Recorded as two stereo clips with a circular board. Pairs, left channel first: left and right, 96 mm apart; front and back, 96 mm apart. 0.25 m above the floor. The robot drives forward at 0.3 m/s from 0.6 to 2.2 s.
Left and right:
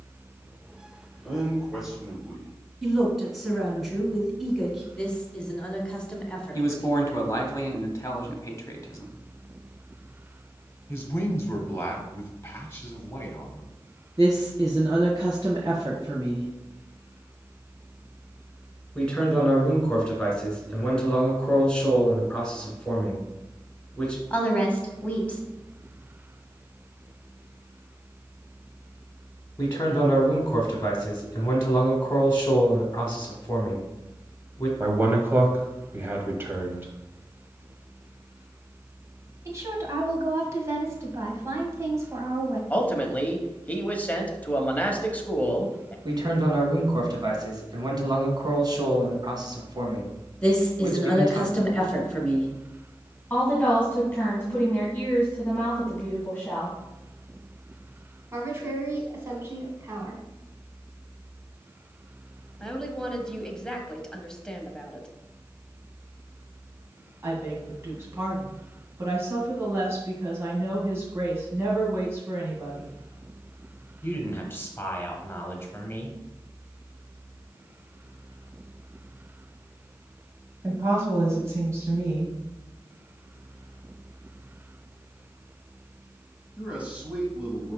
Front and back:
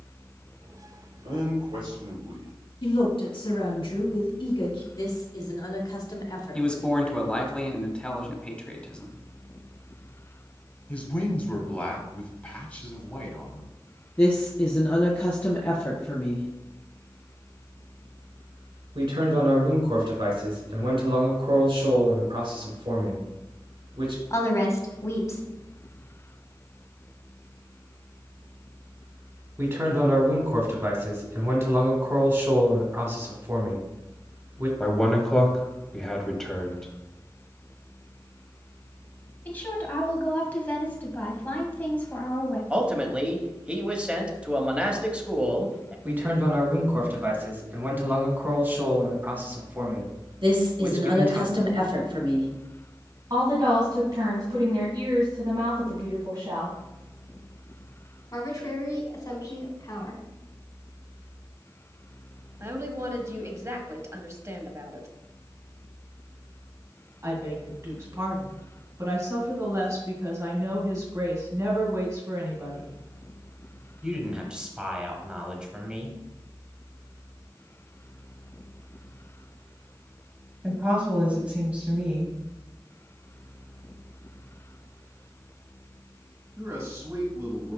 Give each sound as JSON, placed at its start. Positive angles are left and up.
{"t": 1.2, "sound": "a man speaking", "azimuth_deg": -175, "distance_m": 3.0}
{"t": 2.8, "sound": "a woman speaking", "azimuth_deg": 0, "distance_m": 1.8}
{"t": 5.0, "sound": "a woman speaking", "azimuth_deg": 15, "distance_m": 1.7}
{"t": 6.5, "sound": "a man speaking", "azimuth_deg": 70, "distance_m": 1.1}
{"t": 10.9, "sound": "a man speaking", "azimuth_deg": 60, "distance_m": 1.2}
{"t": 14.2, "sound": "a woman speaking", "azimuth_deg": -60, "distance_m": 1.6}
{"t": 18.9, "sound": "a man speaking", "azimuth_deg": 170, "distance_m": 2.5}
{"t": 24.3, "sound": "a woman speaking", "azimuth_deg": 25, "distance_m": 1.6}
{"t": 29.6, "sound": "a man speaking", "azimuth_deg": 145, "distance_m": 1.2}
{"t": 34.8, "sound": "a man speaking", "azimuth_deg": -80, "distance_m": 1.3}
{"t": 39.5, "sound": "a woman speaking", "azimuth_deg": -55, "distance_m": 1.7}
{"t": 42.7, "sound": "a man speaking", "azimuth_deg": 125, "distance_m": 0.9}
{"t": 46.0, "sound": "a man speaking", "azimuth_deg": -115, "distance_m": 1.8}
{"t": 50.4, "sound": "a woman speaking", "azimuth_deg": 170, "distance_m": 2.5}
{"t": 53.3, "sound": "a woman speaking", "azimuth_deg": 155, "distance_m": 2.0}
{"t": 58.3, "sound": "a woman speaking", "azimuth_deg": -35, "distance_m": 2.0}
{"t": 62.6, "sound": "a woman speaking", "azimuth_deg": 170, "distance_m": 1.0}
{"t": 67.2, "sound": "a woman speaking", "azimuth_deg": -140, "distance_m": 2.0}
{"t": 74.0, "sound": "a man speaking", "azimuth_deg": 115, "distance_m": 1.3}
{"t": 80.6, "sound": "a woman speaking", "azimuth_deg": -120, "distance_m": 1.7}
{"t": 86.6, "sound": "a man speaking", "azimuth_deg": -155, "distance_m": 1.6}